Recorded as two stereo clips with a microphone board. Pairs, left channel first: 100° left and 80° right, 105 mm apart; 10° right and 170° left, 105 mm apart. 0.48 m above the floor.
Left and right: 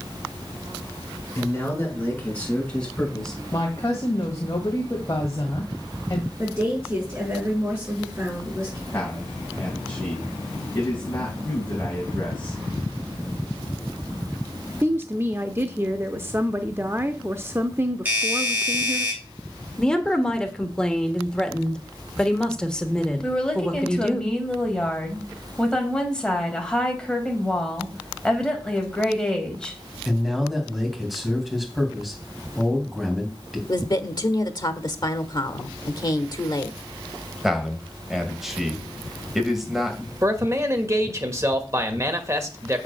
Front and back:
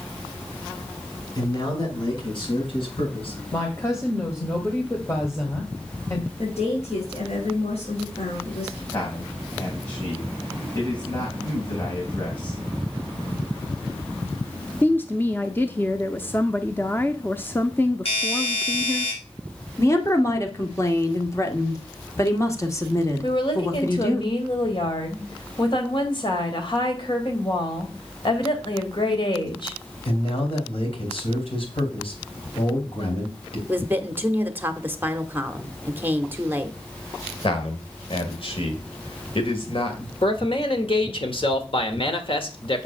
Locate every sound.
1.4 s a man speaking: 35° left, 5 m; by 3.4 s 15° left, 4.5 m
3.5 s a woman speaking: 50° left, 1.8 m
6.4 s a woman speaking: 5° right, 5.5 m
8.9 s a man speaking: 35° left, 3 m
14.8 s a woman speaking: 55° right, 0.7 m
18.1 s a doorbell: 5° right, 4.5 m
19.8 s a woman speaking: 25° left, 1.5 m
23.2 s a woman speaking: 20° left, 3 m
30.1 s a man speaking: 10° left, 3.5 m
33.7 s a woman speaking: 105° left, 1.2 m
37.4 s a man speaking: 10° left, 1.9 m
40.2 s a man speaking: 25° right, 1.5 m